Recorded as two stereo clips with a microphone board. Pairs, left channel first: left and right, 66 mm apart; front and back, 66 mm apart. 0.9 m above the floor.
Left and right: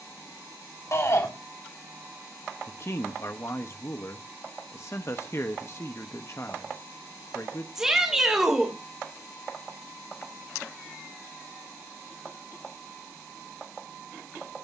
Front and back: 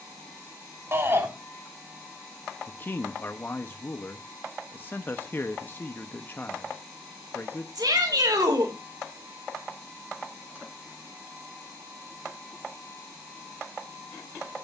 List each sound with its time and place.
0.9 s a shout: 130° left, 4.5 m
2.7 s a man speaking: 55° left, 1.1 m
7.8 s a shout: 170° right, 3 m